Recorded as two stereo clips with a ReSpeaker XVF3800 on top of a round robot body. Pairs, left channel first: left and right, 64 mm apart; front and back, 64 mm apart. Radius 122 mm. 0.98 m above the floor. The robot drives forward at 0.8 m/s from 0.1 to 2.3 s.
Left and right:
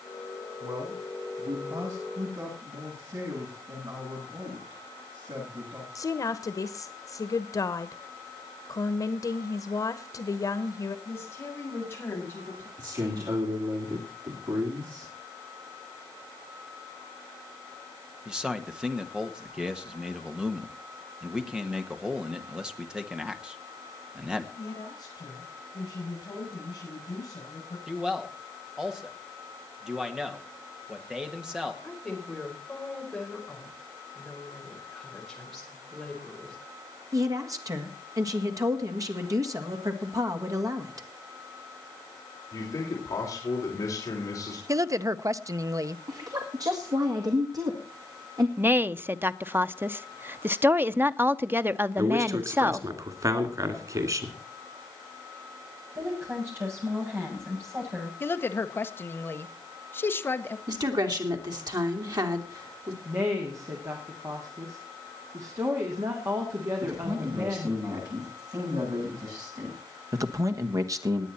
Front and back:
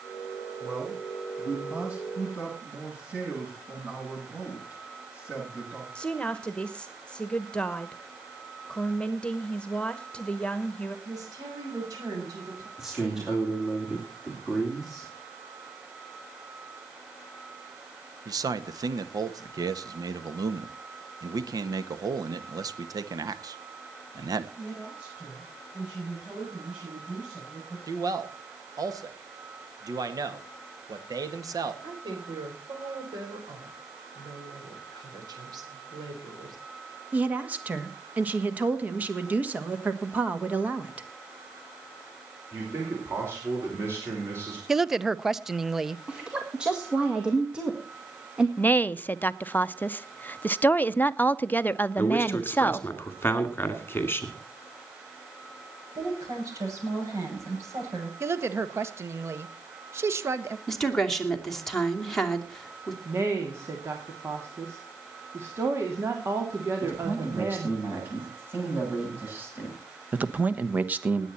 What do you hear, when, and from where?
0.6 s a man speaking: 105° right, 10 m; by 5.8 s 110° right, 10.5 m
6.0 s a woman speaking: 75° left, 1.1 m
11.1 s a woman speaking: 150° left, 6.5 m
12.8 s a man speaking: 95° right, 3.5 m
18.2 s a man speaking: 165° right, 1.3 m
24.5 s a woman speaking: 115° left, 7 m
27.9 s a man speaking: 170° right, 2 m
31.8 s a woman speaking: straight behind, 5 m
37.1 s a woman speaking: 115° right, 2 m
42.5 s a man speaking: 130° left, 4 m
44.7 s a woman speaking: 95° right, 0.8 m
46.1 s a woman speaking: 105° right, 2.0 m
48.6 s a woman speaking: 50° right, 0.7 m
52.0 s a man speaking: 60° right, 2.5 m
56.0 s a woman speaking: 140° right, 7 m
58.2 s a woman speaking: 140° left, 1.4 m
60.7 s a woman speaking: 85° right, 2.5 m
63.0 s a woman speaking: 130° right, 2.5 m
66.8 s a man speaking: 120° right, 9 m
70.1 s a man speaking: 115° right, 1.3 m